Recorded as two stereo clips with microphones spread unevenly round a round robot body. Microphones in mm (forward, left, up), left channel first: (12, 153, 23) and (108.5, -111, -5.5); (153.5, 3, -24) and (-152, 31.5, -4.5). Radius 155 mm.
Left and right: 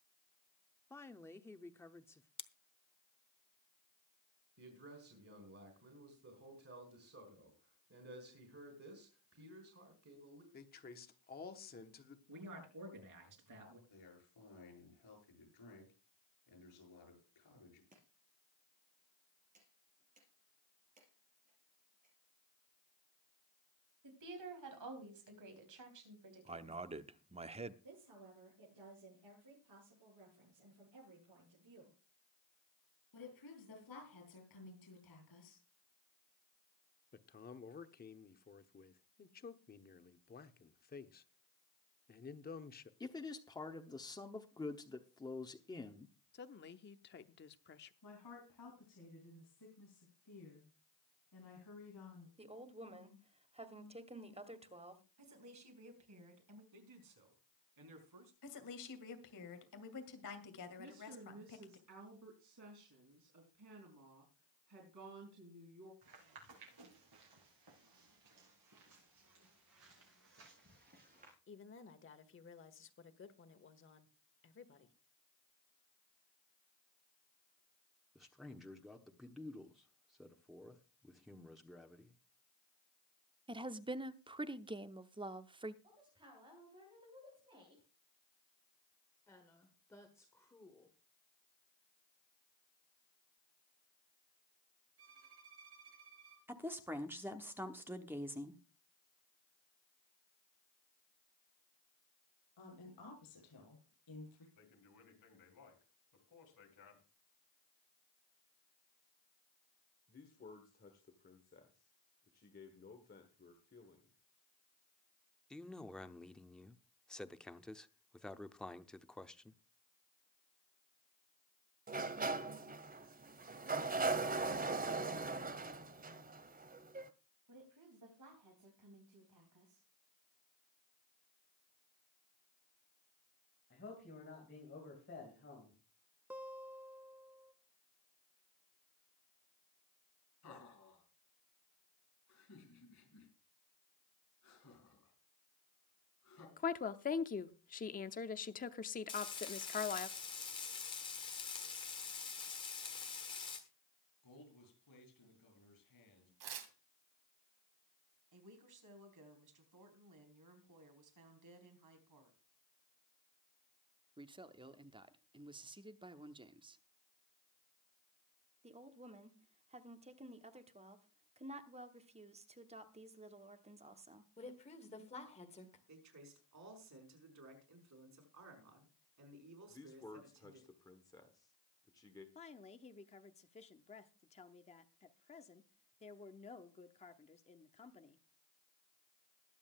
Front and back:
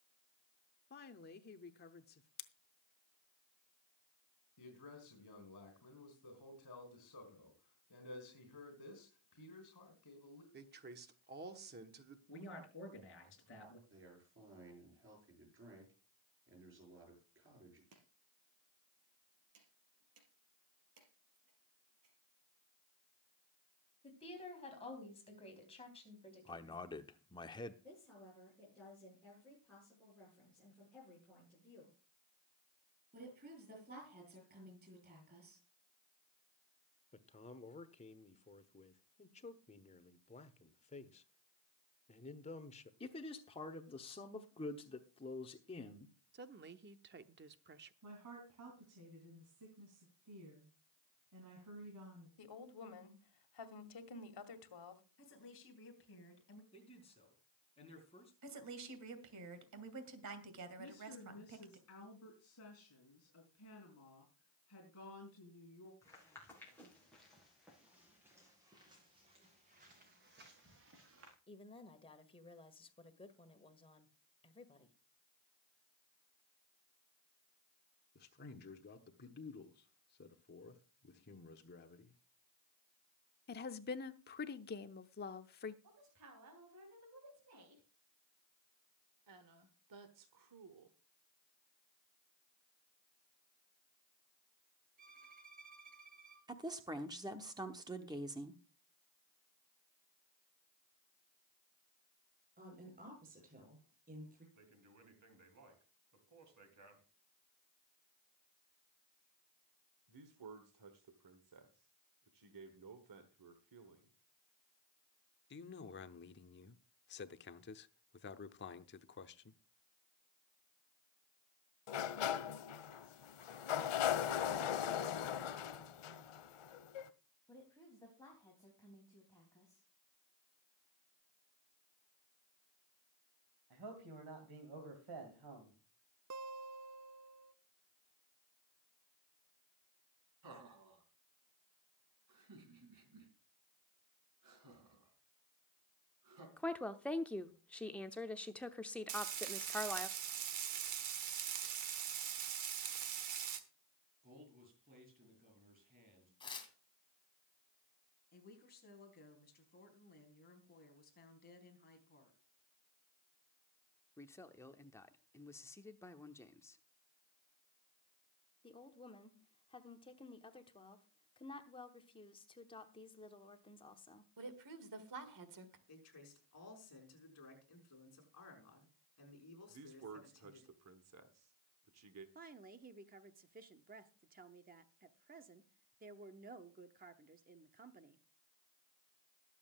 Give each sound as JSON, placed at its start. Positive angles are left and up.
{"t": 0.9, "sound": "a woman speaking", "azimuth_deg": 25, "distance_m": 0.9}
{"t": 2.4, "sound": "scissors", "azimuth_deg": 35, "distance_m": 1.0}
{"t": 4.6, "sound": "a man speaking", "azimuth_deg": -35, "distance_m": 3.5}
{"t": 10.5, "sound": "a man speaking", "azimuth_deg": 145, "distance_m": 1.3}
{"t": 12.3, "sound": "a man speaking", "azimuth_deg": -60, "distance_m": 5.5}
{"t": 13.9, "sound": "a man speaking", "azimuth_deg": 125, "distance_m": 8.5}
{"t": 17.9, "sound": "chopping", "azimuth_deg": -140, "distance_m": 4.0}
{"t": 24.0, "sound": "a woman speaking", "azimuth_deg": -75, "distance_m": 4.0}
{"t": 26.4, "sound": "a man speaking", "azimuth_deg": -55, "distance_m": 0.7}
{"t": 27.8, "sound": "a woman speaking", "azimuth_deg": -90, "distance_m": 7.0}
{"t": 33.1, "sound": "a woman speaking", "azimuth_deg": 115, "distance_m": 9.0}
{"t": 37.1, "sound": "a man speaking", "azimuth_deg": 55, "distance_m": 1.1}
{"t": 43.0, "sound": "a man speaking", "azimuth_deg": 35, "distance_m": 1.1}
{"t": 46.3, "sound": "a woman speaking", "azimuth_deg": 140, "distance_m": 0.8}
{"t": 48.0, "sound": "a woman speaking", "azimuth_deg": 140, "distance_m": 3.5}
{"t": 52.4, "sound": "a woman speaking", "azimuth_deg": -5, "distance_m": 2.0}
{"t": 55.2, "sound": "a woman speaking", "azimuth_deg": -55, "distance_m": 3.5}
{"t": 56.7, "sound": "a man speaking", "azimuth_deg": -75, "distance_m": 4.5}
{"t": 58.4, "sound": "a woman speaking", "azimuth_deg": 140, "distance_m": 2.5}
{"t": 60.8, "sound": "a woman speaking", "azimuth_deg": -50, "distance_m": 4.0}
{"t": 66.0, "sound": "footsteps", "azimuth_deg": -85, "distance_m": 7.5}
{"t": 71.5, "sound": "a woman speaking", "azimuth_deg": 65, "distance_m": 1.5}
{"t": 78.2, "sound": "a man speaking", "azimuth_deg": 10, "distance_m": 1.3}
{"t": 83.5, "sound": "a woman speaking", "azimuth_deg": -20, "distance_m": 0.8}
{"t": 85.8, "sound": "a woman speaking", "azimuth_deg": -145, "distance_m": 4.0}
{"t": 89.3, "sound": "a woman speaking", "azimuth_deg": -165, "distance_m": 1.3}
{"t": 95.0, "sound": "a violin", "azimuth_deg": -120, "distance_m": 2.5}
{"t": 96.5, "sound": "a woman speaking", "azimuth_deg": -120, "distance_m": 1.1}
{"t": 102.6, "sound": "a woman speaking", "azimuth_deg": 110, "distance_m": 9.5}
{"t": 104.5, "sound": "a man speaking", "azimuth_deg": 140, "distance_m": 3.5}
{"t": 110.1, "sound": "a man speaking", "azimuth_deg": 170, "distance_m": 1.5}
{"t": 115.5, "sound": "a man speaking", "azimuth_deg": 15, "distance_m": 0.8}
{"t": 121.9, "sound": "a sliding door", "azimuth_deg": -10, "distance_m": 0.9}
{"t": 127.5, "sound": "a woman speaking", "azimuth_deg": -85, "distance_m": 3.5}
{"t": 133.7, "sound": "a man speaking", "azimuth_deg": 170, "distance_m": 3.0}
{"t": 136.3, "sound": "a guitar", "azimuth_deg": -150, "distance_m": 0.8}
{"t": 140.4, "sound": "laughter", "azimuth_deg": 150, "distance_m": 5.0}
{"t": 146.6, "sound": "a woman speaking", "azimuth_deg": 70, "distance_m": 0.7}
{"t": 149.1, "sound": "frying", "azimuth_deg": -175, "distance_m": 1.6}
{"t": 154.2, "sound": "a man speaking", "azimuth_deg": 110, "distance_m": 7.5}
{"t": 156.4, "sound": "tearing paper", "azimuth_deg": -80, "distance_m": 2.0}
{"t": 158.3, "sound": "a woman speaking", "azimuth_deg": -65, "distance_m": 4.0}
{"t": 164.2, "sound": "a man speaking", "azimuth_deg": -65, "distance_m": 0.7}
{"t": 168.6, "sound": "a woman speaking", "azimuth_deg": -50, "distance_m": 1.3}
{"t": 174.4, "sound": "a woman speaking", "azimuth_deg": 180, "distance_m": 2.0}
{"t": 175.9, "sound": "a man speaking", "azimuth_deg": -50, "distance_m": 5.0}
{"t": 179.7, "sound": "a man speaking", "azimuth_deg": -170, "distance_m": 1.3}
{"t": 182.3, "sound": "a woman speaking", "azimuth_deg": 155, "distance_m": 0.9}